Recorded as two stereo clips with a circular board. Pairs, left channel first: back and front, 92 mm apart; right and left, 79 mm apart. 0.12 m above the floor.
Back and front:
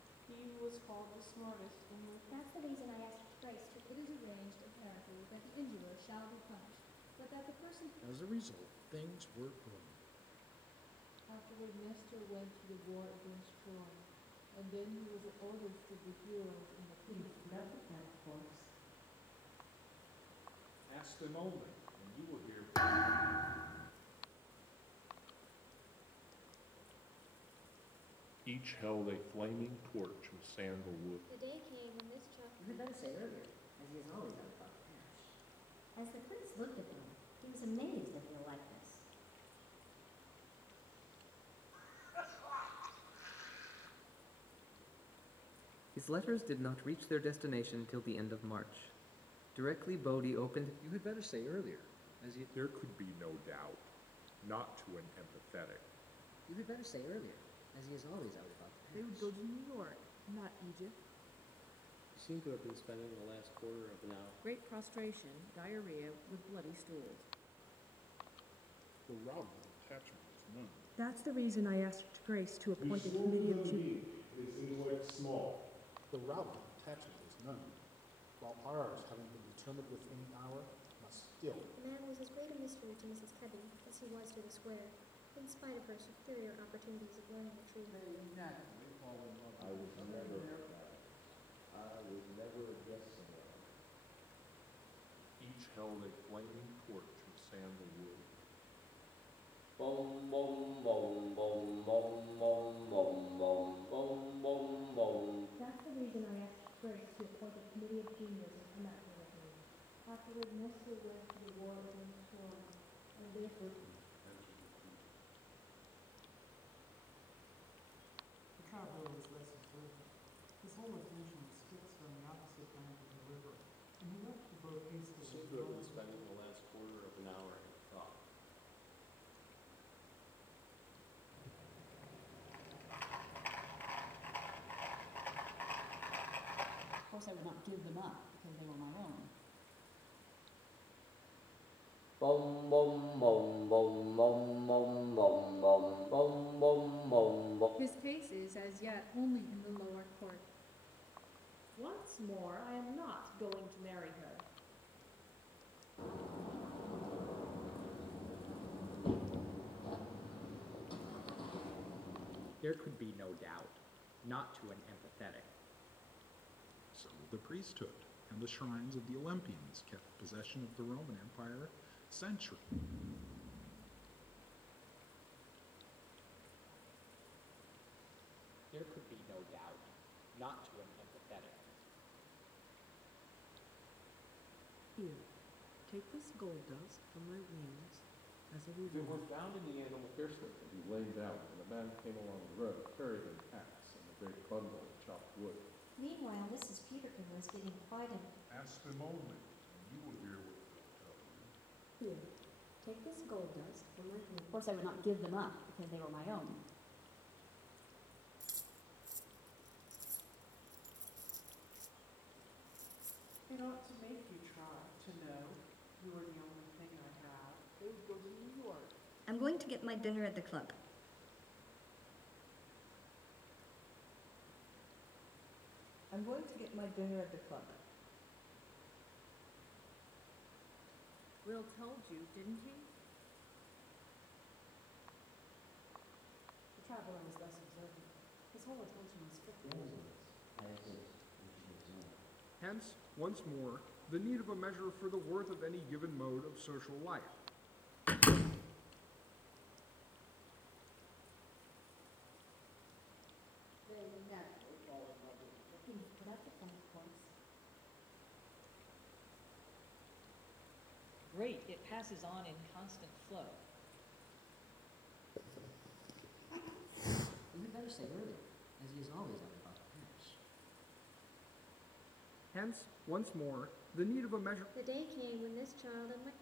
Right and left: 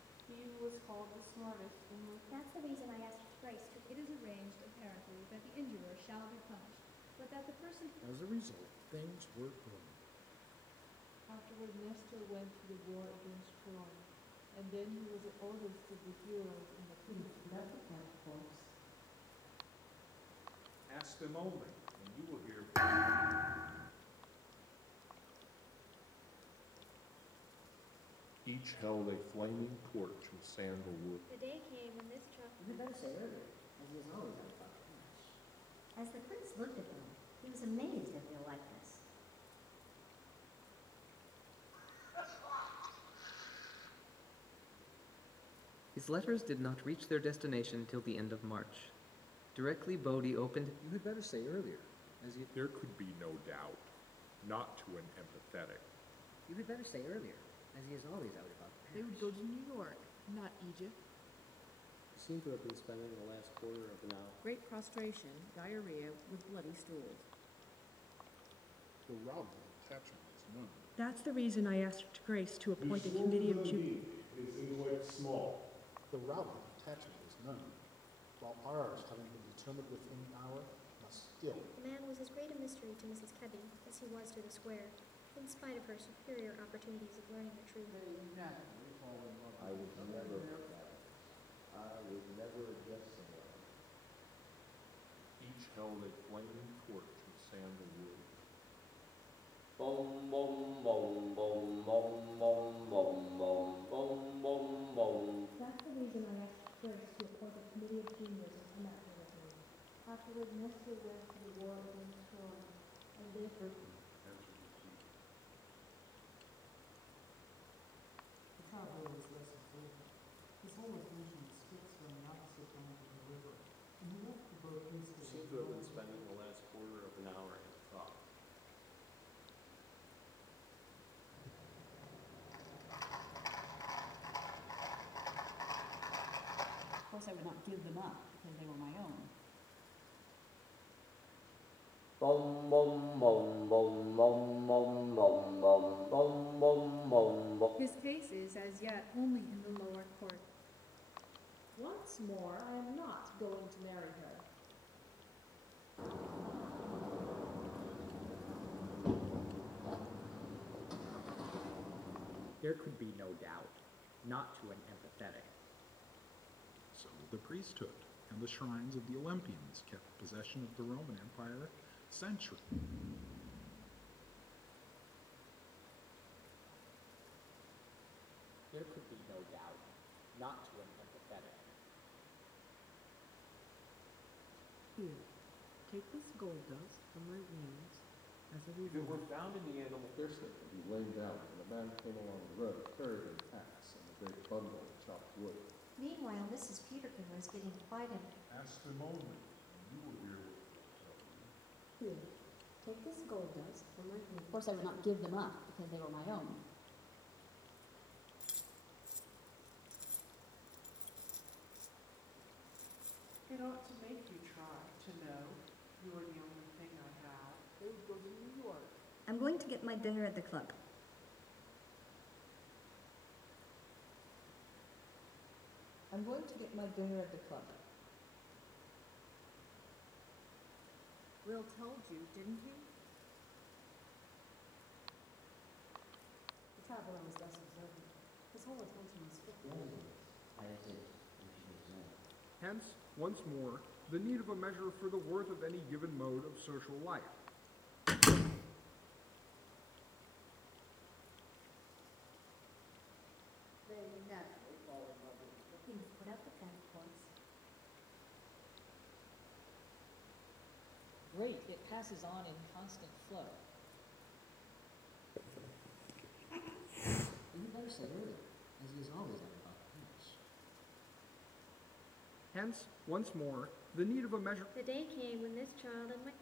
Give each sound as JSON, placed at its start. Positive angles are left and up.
{"t": 0.3, "sound": "a woman speaking", "azimuth_deg": 150, "distance_m": 5.0}
{"t": 2.3, "sound": "a woman speaking", "azimuth_deg": 135, "distance_m": 7.5}
{"t": 3.9, "sound": "a woman speaking", "azimuth_deg": 160, "distance_m": 2.5}
{"t": 8.0, "sound": "a man speaking", "azimuth_deg": 90, "distance_m": 1.2}
{"t": 11.3, "sound": "a woman speaking", "azimuth_deg": 170, "distance_m": 4.0}
{"t": 17.1, "sound": "a woman speaking", "azimuth_deg": -135, "distance_m": 9.5}
{"t": 20.9, "sound": "a man speaking", "azimuth_deg": 175, "distance_m": 6.0}
{"t": 22.8, "sound": "a thud", "azimuth_deg": 135, "distance_m": 1.1}
{"t": 28.5, "sound": "a man speaking", "azimuth_deg": -110, "distance_m": 2.0}
{"t": 31.3, "sound": "a woman speaking", "azimuth_deg": 35, "distance_m": 2.5}
{"t": 32.6, "sound": "a man speaking", "azimuth_deg": -120, "distance_m": 7.0}
{"t": 36.0, "sound": "a woman speaking", "azimuth_deg": 145, "distance_m": 8.0}
{"t": 41.7, "sound": "a cough", "azimuth_deg": -120, "distance_m": 5.0}
{"t": 46.0, "sound": "a man speaking", "azimuth_deg": -160, "distance_m": 1.1}
{"t": 50.8, "sound": "a man speaking", "azimuth_deg": -75, "distance_m": 1.6}
{"t": 52.5, "sound": "a man speaking", "azimuth_deg": 40, "distance_m": 1.4}
{"t": 56.5, "sound": "a man speaking", "azimuth_deg": -155, "distance_m": 1.9}
{"t": 58.9, "sound": "a woman speaking", "azimuth_deg": -20, "distance_m": 1.4}
{"t": 62.2, "sound": "a man speaking", "azimuth_deg": -110, "distance_m": 1.9}
{"t": 64.4, "sound": "a woman speaking", "azimuth_deg": -50, "distance_m": 1.5}
{"t": 69.1, "sound": "a man speaking", "azimuth_deg": 120, "distance_m": 2.0}
{"t": 71.0, "sound": "a woman speaking", "azimuth_deg": -15, "distance_m": 1.2}
{"t": 72.8, "sound": "a man speaking", "azimuth_deg": -175, "distance_m": 10.0}
{"t": 76.1, "sound": "a man speaking", "azimuth_deg": 60, "distance_m": 4.5}
{"t": 81.8, "sound": "a woman speaking", "azimuth_deg": 5, "distance_m": 2.0}
{"t": 87.9, "sound": "a man speaking", "azimuth_deg": 120, "distance_m": 7.5}
{"t": 89.6, "sound": "a man speaking", "azimuth_deg": 160, "distance_m": 6.5}
{"t": 95.4, "sound": "a man speaking", "azimuth_deg": 85, "distance_m": 4.5}
{"t": 99.8, "sound": "singing", "azimuth_deg": 170, "distance_m": 5.0}
{"t": 105.6, "sound": "a woman speaking", "azimuth_deg": -115, "distance_m": 6.0}
{"t": 110.1, "sound": "a woman speaking", "azimuth_deg": -155, "distance_m": 6.5}
{"t": 113.6, "sound": "a man speaking", "azimuth_deg": 160, "distance_m": 9.0}
{"t": 118.6, "sound": "a woman speaking", "azimuth_deg": -105, "distance_m": 9.5}
{"t": 125.2, "sound": "a man speaking", "azimuth_deg": 150, "distance_m": 5.5}
{"t": 131.3, "sound": "a rattle", "azimuth_deg": -115, "distance_m": 1.7}
{"t": 137.1, "sound": "a woman speaking", "azimuth_deg": 40, "distance_m": 3.5}
{"t": 142.2, "sound": "singing", "azimuth_deg": -145, "distance_m": 3.0}
{"t": 147.8, "sound": "a woman speaking", "azimuth_deg": -135, "distance_m": 2.0}
{"t": 151.8, "sound": "a woman speaking", "azimuth_deg": -75, "distance_m": 3.5}
{"t": 156.0, "sound": "a door slam", "azimuth_deg": 170, "distance_m": 3.5}
{"t": 162.6, "sound": "a man speaking", "azimuth_deg": 105, "distance_m": 1.3}
{"t": 166.9, "sound": "a man speaking", "azimuth_deg": -125, "distance_m": 1.1}
{"t": 172.7, "sound": "an explosion", "azimuth_deg": -30, "distance_m": 1.6}
{"t": 178.7, "sound": "a man speaking", "azimuth_deg": 80, "distance_m": 4.0}
{"t": 185.0, "sound": "a woman speaking", "azimuth_deg": 80, "distance_m": 1.2}
{"t": 188.8, "sound": "a man speaking", "azimuth_deg": 155, "distance_m": 5.5}
{"t": 190.2, "sound": "a man speaking", "azimuth_deg": -105, "distance_m": 4.0}
{"t": 196.0, "sound": "a woman speaking", "azimuth_deg": 170, "distance_m": 5.5}
{"t": 198.5, "sound": "a man speaking", "azimuth_deg": -100, "distance_m": 6.5}
{"t": 202.0, "sound": "a woman speaking", "azimuth_deg": -140, "distance_m": 5.0}
{"t": 204.5, "sound": "a woman speaking", "azimuth_deg": -110, "distance_m": 3.5}
{"t": 208.4, "sound": "keys jangling", "azimuth_deg": 15, "distance_m": 1.0}
{"t": 213.5, "sound": "a woman speaking", "azimuth_deg": 140, "distance_m": 8.0}
{"t": 217.8, "sound": "a woman speaking", "azimuth_deg": -135, "distance_m": 4.0}
{"t": 219.3, "sound": "a woman speaking", "azimuth_deg": -95, "distance_m": 1.5}
{"t": 226.1, "sound": "a woman speaking", "azimuth_deg": -120, "distance_m": 4.5}
{"t": 231.4, "sound": "a woman speaking", "azimuth_deg": 120, "distance_m": 1.6}
{"t": 236.8, "sound": "a woman speaking", "azimuth_deg": -140, "distance_m": 6.0}
{"t": 239.6, "sound": "a man speaking", "azimuth_deg": 155, "distance_m": 9.0}
{"t": 242.6, "sound": "a man speaking", "azimuth_deg": 115, "distance_m": 1.7}
{"t": 248.1, "sound": "a door slam", "azimuth_deg": 170, "distance_m": 0.8}
{"t": 253.9, "sound": "a man speaking", "azimuth_deg": -175, "distance_m": 8.0}
{"t": 255.9, "sound": "a woman speaking", "azimuth_deg": 150, "distance_m": 7.0}
{"t": 261.3, "sound": "a man speaking", "azimuth_deg": -100, "distance_m": 3.0}
{"t": 265.4, "sound": "a hiss", "azimuth_deg": -145, "distance_m": 1.7}
{"t": 267.5, "sound": "a man speaking", "azimuth_deg": -85, "distance_m": 4.0}
{"t": 272.5, "sound": "a man speaking", "azimuth_deg": -150, "distance_m": 1.1}
{"t": 274.8, "sound": "a woman speaking", "azimuth_deg": -25, "distance_m": 1.9}